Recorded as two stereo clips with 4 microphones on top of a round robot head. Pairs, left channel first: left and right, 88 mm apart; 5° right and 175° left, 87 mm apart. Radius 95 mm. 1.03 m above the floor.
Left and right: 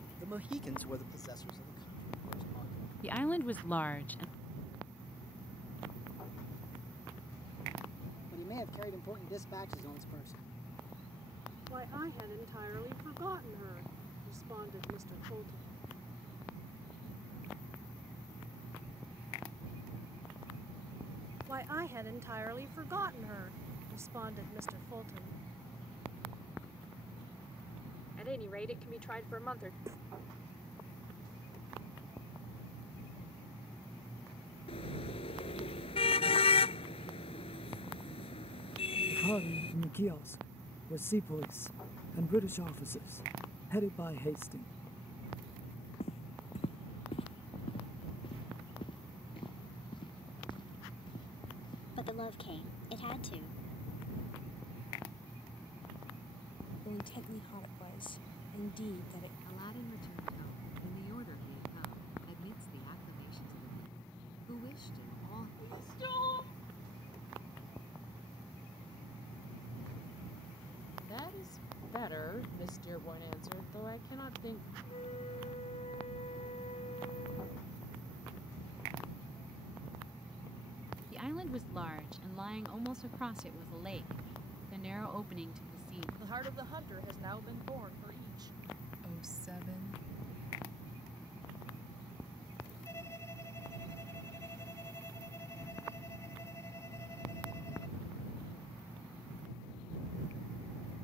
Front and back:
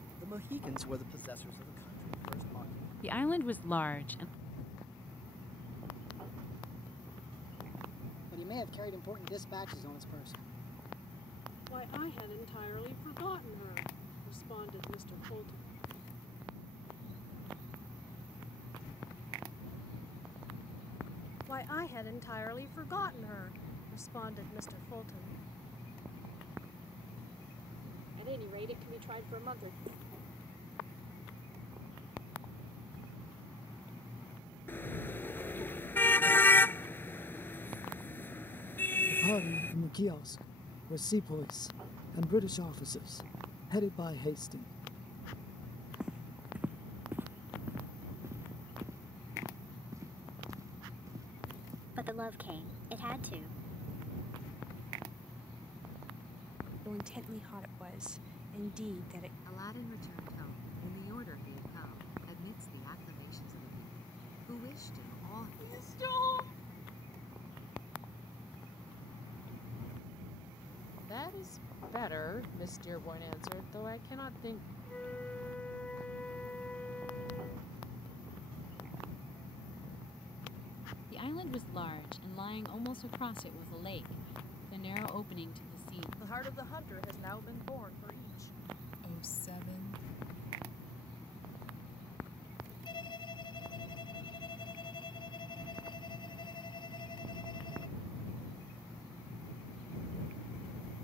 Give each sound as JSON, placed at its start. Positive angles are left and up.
{"t": 0.2, "sound": "a man speaking", "azimuth_deg": -145}
{"t": 3.0, "sound": "a woman speaking", "azimuth_deg": 40}
{"t": 8.3, "sound": "a man speaking", "azimuth_deg": 30}
{"t": 11.7, "sound": "a woman speaking", "azimuth_deg": -30}
{"t": 21.5, "sound": "a woman speaking", "azimuth_deg": -45}
{"t": 28.2, "sound": "a woman speaking", "azimuth_deg": 170}
{"t": 29.9, "sound": "footsteps", "azimuth_deg": -150}
{"t": 34.7, "sound": "a car horn", "azimuth_deg": 60}
{"t": 39.1, "sound": "a man speaking", "azimuth_deg": 25}
{"t": 46.0, "sound": "footsteps", "azimuth_deg": 95}
{"t": 52.0, "sound": "a woman speaking", "azimuth_deg": 105}
{"t": 56.9, "sound": "a woman speaking", "azimuth_deg": 95}
{"t": 59.5, "sound": "a woman speaking", "azimuth_deg": 45}
{"t": 65.6, "sound": "crying", "azimuth_deg": 40}
{"t": 71.1, "sound": "a woman speaking", "azimuth_deg": 40}
{"t": 74.8, "sound": "a flute", "azimuth_deg": 70}
{"t": 81.1, "sound": "a woman speaking", "azimuth_deg": -10}
{"t": 86.2, "sound": "a woman speaking", "azimuth_deg": -55}
{"t": 89.0, "sound": "a woman speaking", "azimuth_deg": -5}
{"t": 92.8, "sound": "a violin", "azimuth_deg": 25}